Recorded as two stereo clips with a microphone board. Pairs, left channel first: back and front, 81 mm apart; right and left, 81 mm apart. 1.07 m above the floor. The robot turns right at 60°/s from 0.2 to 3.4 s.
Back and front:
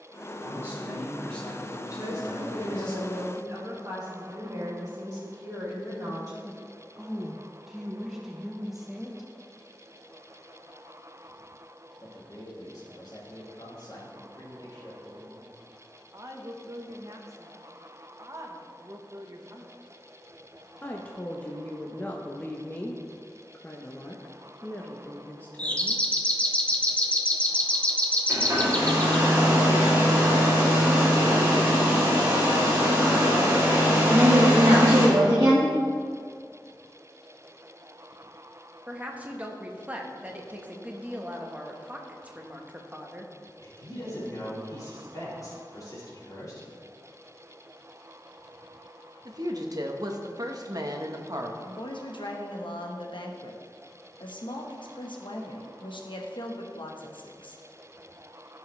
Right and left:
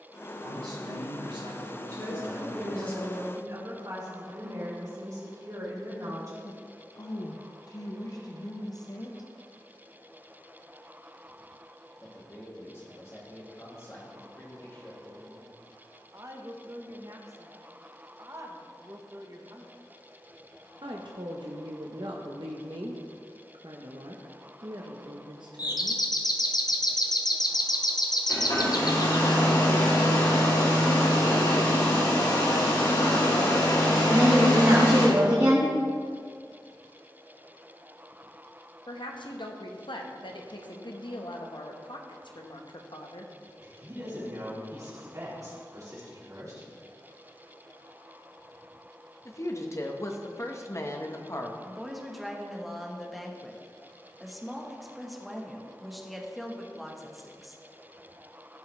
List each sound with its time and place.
0.4 s a man speaking: 50° left, 3.5 m; by 2.9 s 155° right, 3.5 m
1.9 s a woman speaking: 35° right, 3 m; by 6.3 s 50° left, 3 m
6.4 s a woman speaking: 85° right, 0.8 m
12.0 s a man speaking: 145° right, 2.5 m
16.1 s a woman speaking: 45° left, 1.1 m
20.8 s a woman speaking: 110° left, 0.8 m
25.6 s a doorbell: 110° right, 0.8 m
28.3 s a hair dryer: 60° right, 3 m
34.1 s a woman speaking: 45° left, 1.6 m
38.9 s a woman speaking: 70° right, 1.1 m
43.6 s a woman speaking: 135° left, 3 m
49.2 s a woman speaking: 35° right, 1.0 m
51.6 s a woman speaking: straight behind, 1.1 m